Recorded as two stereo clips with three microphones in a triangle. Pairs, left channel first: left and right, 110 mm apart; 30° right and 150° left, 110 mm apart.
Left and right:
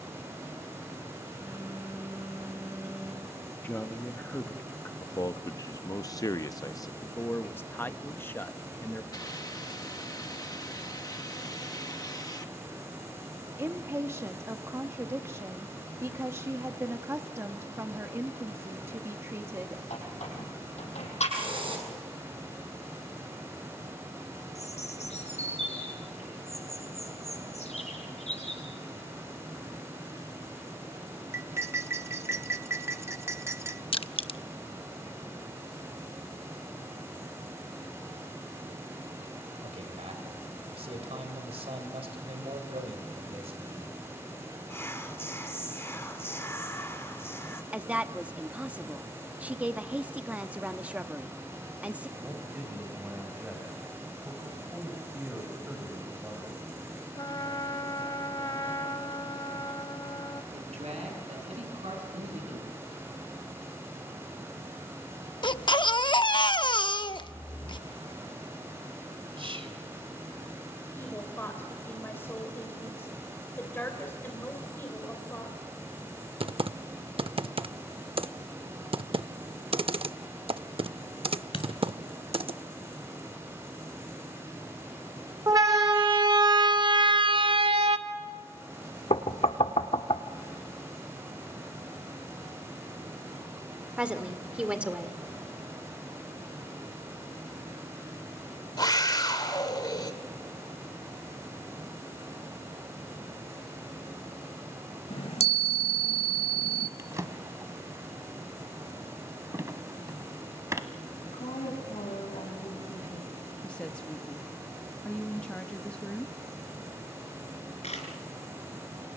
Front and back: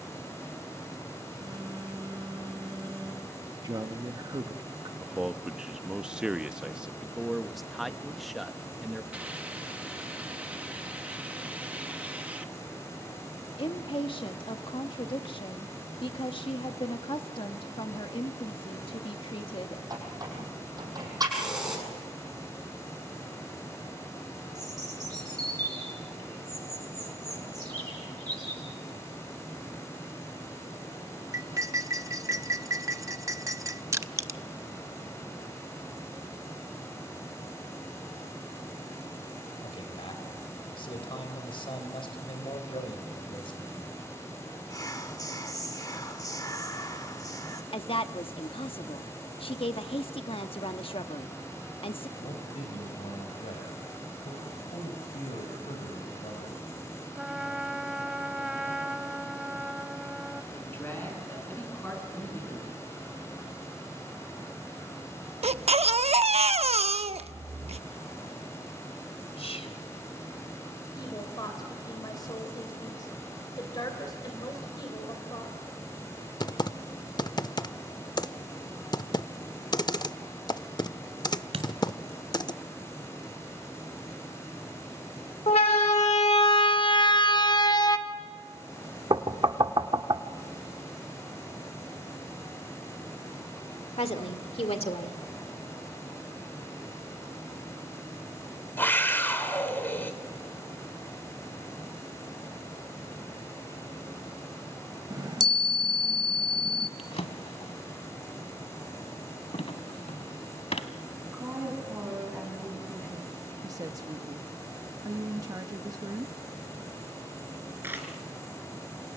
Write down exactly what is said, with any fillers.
Johnny and Herbert. Fault which is most serious, I see. The door was tightly shut, and their Impatient of contradiction, because she had been accustomed from her infancy to be treated Okay, Matt. I see a time when the sun must have been more brilliant than it is now. As that was impossible, she gave a hasty glance around the shrubbery, and s- Drag a heavy cart immediately. Evil thoughts within my soul increase, the darkest and most evil of thoughts. Presently, he went away. He said sweetly. Are you in charge of this room?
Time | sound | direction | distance
1.4 | a phone buzzing | 160° right | 5.5 m
3.6 | a man speaking | 150° left | 0.9 m
5.0 | a man speaking | 75° left | 0.6 m
7.0 | a man speaking | 60° left | 0.6 m
9.1 | a hiss | 85° left | 1.2 m
13.6 | a woman speaking | 30° right | 1.3 m
19.9 | a squeak | 95° left | 5.5 m
21.3 | a hiss | 125° right | 7.5 m
24.6 | a bird | 95° left | 9 m
31.3 | cutlery clinking | 155° right | 0.6 m
33.9 | crushing | 95° left | 0.6 m
39.6 | a man speaking | 65° right | 3.5 m
44.7 | whispering | 25° left | 2 m
47.7 | a woman speaking | 15° right | 0.9 m
52.2 | a man speaking | 15° right | 4.5 m
57.1 | a trumpet | 70° left | 0.6 m
60.5 | a woman speaking | 100° right | 8 m
65.4 | a baby crying | 135° left | 0.6 m
69.4 | whispering | 55° right | 3 m
70.9 | a woman speaking | 20° left | 3 m
76.4 | typing on a keyboard | 75° right | 0.5 m
81.5 | a dropped coin | 125° left | 1.7 m
85.5 | a siren | 30° right | 2.5 m
89.1 | knocking | 105° left | 1.1 m
94.0 | a woman speaking | 10° right | 1.8 m
98.8 | a scream | 40° left | 3.5 m
105.1 | a chime | 105° left | 1.0 m
107.0 | a drawer | 30° right | 1.1 m
111.2 | a woman speaking | 75° left | 5 m
113.6 | a woman speaking | 160° left | 1.0 m
117.8 | a camera shutter | 80° left | 4 m